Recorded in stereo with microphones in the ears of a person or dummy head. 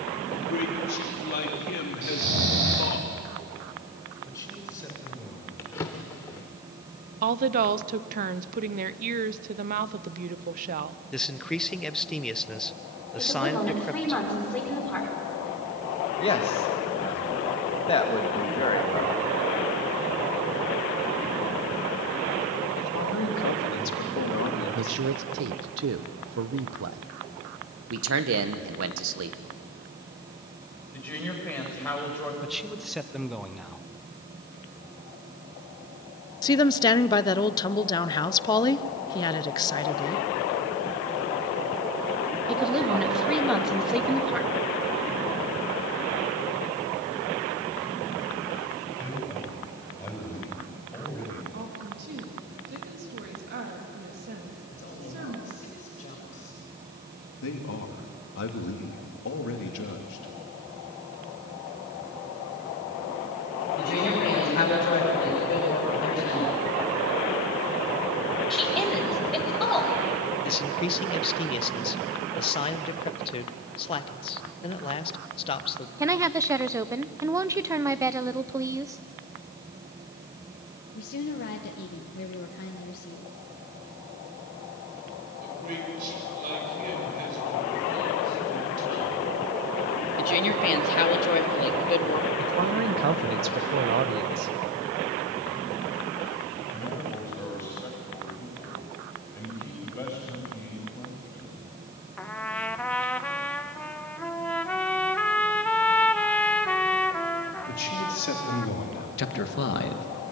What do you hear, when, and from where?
0.3 s a man speaking: 45° left (ahead or behind), 4 m; by 3.0 s 60° left (ahead or behind), 3 m
2.0 s snoring: 80° right, 7.5 m
4.2 s a man speaking: 15° left (ahead or behind), 8 m
5.6 s a drawer: 15° left (ahead or behind), 1.4 m
7.2 s a woman speaking: 45° right (ahead or behind), 0.8 m
11.1 s a man speaking: 5° left (ahead or behind), 0.9 m
13.2 s a woman speaking: 10° left (ahead or behind), 5.5 m
16.2 s a man speaking: 25° left (ahead or behind), 1.9 m
22.8 s a man speaking: 90° left, 3.5 m
24.8 s a man speaking: 70° right (ahead or behind), 0.9 m
27.9 s a man speaking: 70° right (ahead or behind), 1.6 m
30.9 s a woman speaking: 10° left (ahead or behind), 7 m
32.4 s a man speaking: centre (ahead or behind), 1.0 m
36.4 s a woman speaking: 25° left (ahead or behind), 0.8 m
42.5 s a woman speaking: 5° right (ahead or behind), 3 m
49.0 s a man speaking: 15° left (ahead or behind), 7.5 m
51.5 s a woman speaking: 60° right (ahead or behind), 3 m
54.7 s a woman speaking: 35° left (ahead or behind), 7.5 m
57.4 s a man speaking: 65° left (ahead or behind), 2.5 m
63.8 s a woman speaking: 45° left (ahead or behind), 7 m
68.5 s a woman speaking: centre (ahead or behind), 7.5 m
70.4 s a man speaking: 30° left (ahead or behind), 1.3 m
76.0 s a woman speaking: 15° right (ahead or behind), 0.7 m
81.0 s a woman speaking: 55° left (ahead or behind), 1.5 m
85.4 s a man speaking: 50° right (ahead or behind), 7.5 m
90.2 s a woman speaking: 45° left (ahead or behind), 2 m
92.4 s a man speaking: 50° right (ahead or behind), 1.3 m
96.7 s a man speaking: 15° left (ahead or behind), 9 m
102.2 s a trumpet: 5° left (ahead or behind), 1.0 m
107.7 s a man speaking: 50° left (ahead or behind), 3 m
109.2 s a man speaking: 60° left (ahead or behind), 2.0 m